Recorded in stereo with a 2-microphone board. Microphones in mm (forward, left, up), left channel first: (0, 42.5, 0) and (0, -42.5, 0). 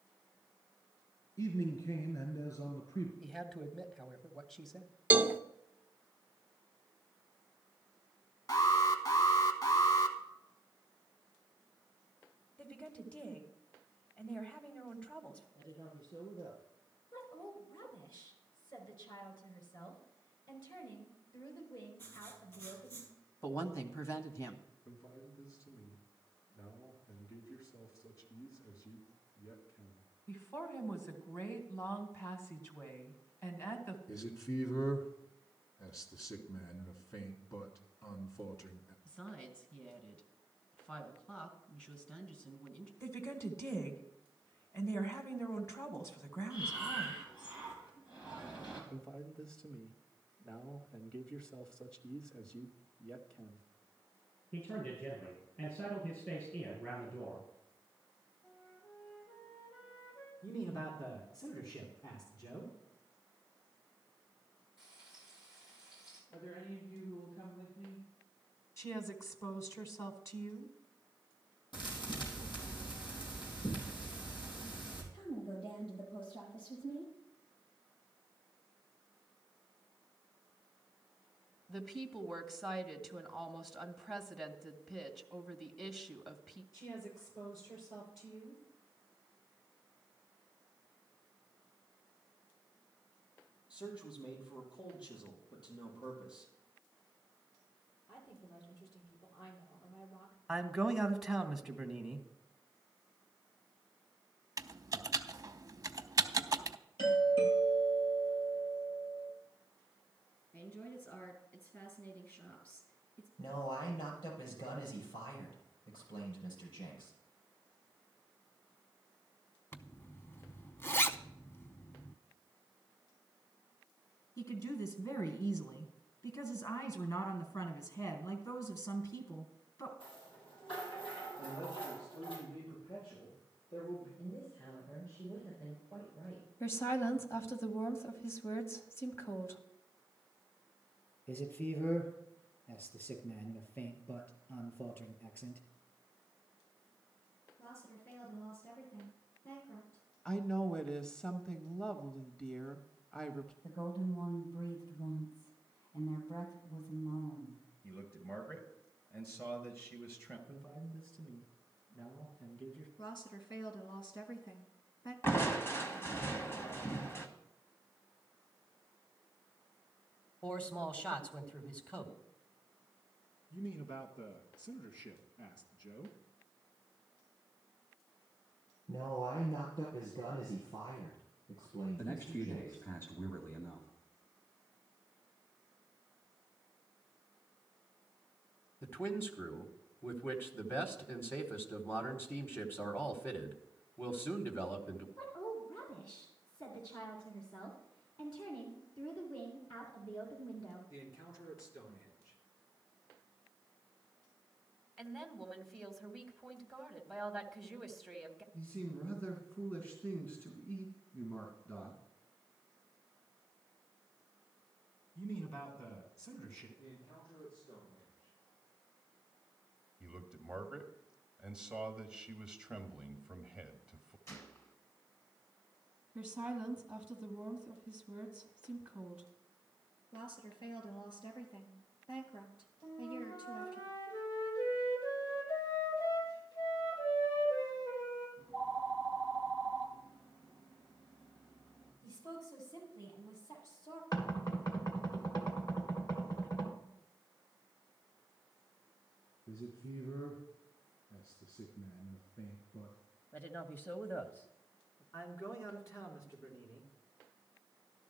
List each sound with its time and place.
1.4 s a man speaking: 45° left (ahead or behind), 5 m
3.2 s a man speaking: 5° left (ahead or behind), 1.1 m
5.1 s a cowbell: 20° right (ahead or behind), 0.6 m
8.5 s an alarm: 50° left (ahead or behind), 1.4 m
12.6 s a woman speaking: 15° left (ahead or behind), 1.3 m
15.6 s a woman speaking: 50° left (ahead or behind), 7 m
17.1 s a woman speaking: 55° left (ahead or behind), 4 m
22.0 s writing: 30° left (ahead or behind), 7.5 m
23.4 s a woman speaking: 40° left (ahead or behind), 1.4 m
24.9 s a man speaking: 45° left (ahead or behind), 3 m
30.3 s a woman speaking: 30° left (ahead or behind), 1.9 m
34.1 s a man speaking: 40° left (ahead or behind), 1.4 m
39.0 s a woman speaking: 15° left (ahead or behind), 2 m
43.0 s a woman speaking: 35° left (ahead or behind), 1.9 m
46.5 s breathing: 60° left (ahead or behind), 5 m
48.9 s a man speaking: 10° left (ahead or behind), 1.1 m
54.5 s a man speaking: 30° left (ahead or behind), 5.5 m
58.4 s a flute: 80° left, 8 m
60.4 s a man speaking: 50° left (ahead or behind), 2.5 m
64.8 s frying: 55° left (ahead or behind), 8.5 m
66.3 s a woman speaking: 70° left (ahead or behind), 4 m
68.8 s a woman speaking: 35° left (ahead or behind), 1.6 m
71.7 s a thud: 65° left (ahead or behind), 4 m
75.1 s a woman speaking: 80° left, 7.5 m
81.7 s a woman speaking: 5° left (ahead or behind), 1.6 m
86.7 s a woman speaking: 45° left (ahead or behind), 6 m
93.7 s a man speaking: 60° left (ahead or behind), 6.5 m
98.1 s a woman speaking: 50° left (ahead or behind), 7.5 m
100.5 s a man speaking: 5° right (ahead or behind), 1.3 m
104.6 s typing on a keyboard: 45° right (ahead or behind), 0.6 m
107.0 s a doorbell: 65° left (ahead or behind), 7 m
110.5 s a woman speaking: 25° left (ahead or behind), 3.5 m
113.4 s a man speaking: 65° left (ahead or behind), 6.5 m
119.7 s a zipper: 30° left (ahead or behind), 0.6 m
124.4 s a woman speaking: 40° left (ahead or behind), 3 m
130.0 s a rattle: 80° left, 8.5 m
131.4 s a man speaking: 80° left, 8 m
134.2 s a woman speaking: 40° left (ahead or behind), 5 m
136.6 s a woman speaking: 30° left (ahead or behind), 1.3 m
141.3 s a man speaking: 25° left (ahead or behind), 4.5 m
147.6 s a woman speaking: 30° left (ahead or behind), 6.5 m
150.2 s a woman speaking: 10° left (ahead or behind), 0.9 m
153.6 s a woman speaking: 60° left (ahead or behind), 6.5 m
157.8 s a man speaking: 30° left (ahead or behind), 3 m
160.5 s a man speaking: 20° left (ahead or behind), 3 m
163.0 s a woman speaking: 60° left (ahead or behind), 3 m
165.2 s crushing: 30° left (ahead or behind), 1.4 m
170.4 s a man speaking: 15° left (ahead or behind), 1.4 m
173.5 s a man speaking: 65° left (ahead or behind), 2 m
178.9 s a man speaking: 50° left (ahead or behind), 6 m
182.0 s a man speaking: 30° left (ahead or behind), 1.8 m
188.8 s a man speaking: 25° left (ahead or behind), 1.3 m
195.2 s a woman speaking: 50° left (ahead or behind), 2.5 m
200.9 s a man speaking: 45° left (ahead or behind), 4 m
205.0 s a woman speaking: centre (ahead or behind), 1.4 m
208.5 s a man speaking: 20° left (ahead or behind), 3 m
215.2 s a man speaking: 45° left (ahead or behind), 2.5 m
216.8 s a man speaking: 85° left, 7.5 m
220.0 s a man speaking: 10° right (ahead or behind), 1.3 m
224.3 s a gunshot: 30° left (ahead or behind), 1.7 m
226.2 s a woman speaking: 5° right (ahead or behind), 1.8 m
230.1 s a woman speaking: 60° left (ahead or behind), 3.5 m
232.8 s a flute: 60° left (ahead or behind), 5 m
238.4 s a phone ringing: 75° left (ahead or behind), 3.5 m
242.0 s a woman speaking: 60° left (ahead or behind), 6 m
244.1 s knocking: 50° left (ahead or behind), 2 m
249.5 s a man speaking: 40° left (ahead or behind), 3 m
253.3 s a woman speaking: 25° left (ahead or behind), 1.1 m
255.1 s a man speaking: 40° left (ahead or behind), 3 m